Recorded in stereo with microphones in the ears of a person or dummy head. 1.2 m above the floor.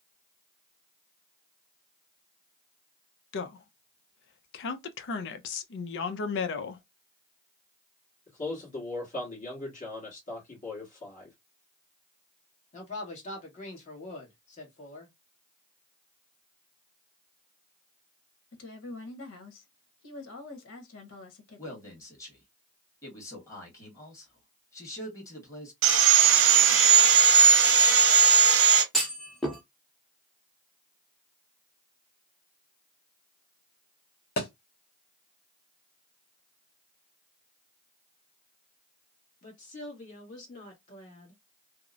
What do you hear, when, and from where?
3.3 s a woman speaking: 70° left (ahead or behind), 0.6 m
8.3 s a man speaking: 40° left (ahead or behind), 1.4 m
12.7 s a man speaking: 40° left (ahead or behind), 1.3 m
18.5 s a woman speaking: 75° left (ahead or behind), 1.1 m
21.6 s a man speaking: 15° left (ahead or behind), 1.5 m
25.8 s sawing: 75° right (ahead or behind), 1.0 m
28.9 s a clunk: centre (ahead or behind), 0.6 m
34.4 s a thud: 50° left (ahead or behind), 0.9 m
39.4 s a woman speaking: 45° left (ahead or behind), 1.3 m